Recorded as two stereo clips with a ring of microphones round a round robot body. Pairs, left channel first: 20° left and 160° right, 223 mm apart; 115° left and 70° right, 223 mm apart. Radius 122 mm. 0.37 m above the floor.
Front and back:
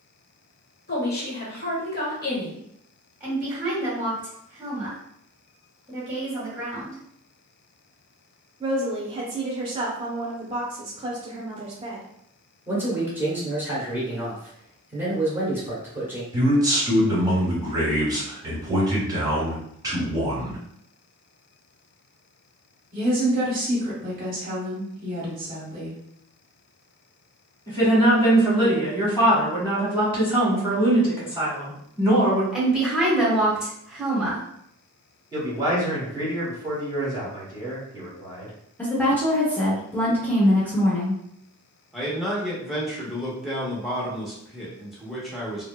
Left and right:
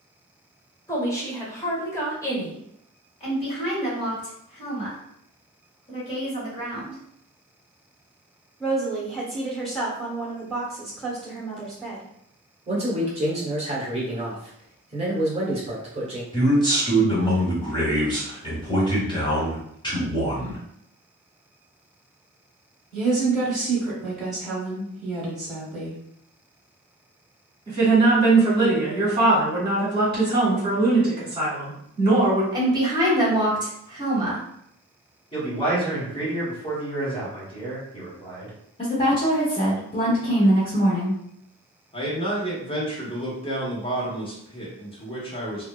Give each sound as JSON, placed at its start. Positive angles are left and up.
{"t": 0.9, "sound": "a woman speaking", "azimuth_deg": 40, "distance_m": 1.2}
{"t": 3.2, "sound": "a woman speaking", "azimuth_deg": 130, "distance_m": 1.4}
{"t": 8.6, "sound": "a woman speaking", "azimuth_deg": -155, "distance_m": 0.8}
{"t": 12.7, "sound": "a man speaking", "azimuth_deg": -85, "distance_m": 1.2}
{"t": 16.3, "sound": "a man speaking", "azimuth_deg": 150, "distance_m": 1.3}
{"t": 22.9, "sound": "a woman speaking", "azimuth_deg": -150, "distance_m": 0.9}
{"t": 27.7, "sound": "a woman speaking", "azimuth_deg": -30, "distance_m": 1.3}
{"t": 32.5, "sound": "a woman speaking", "azimuth_deg": -75, "distance_m": 1.1}
{"t": 35.3, "sound": "a man speaking", "azimuth_deg": 145, "distance_m": 1.6}
{"t": 38.8, "sound": "a woman speaking", "azimuth_deg": 95, "distance_m": 0.9}
{"t": 41.9, "sound": "a man speaking", "azimuth_deg": 115, "distance_m": 0.9}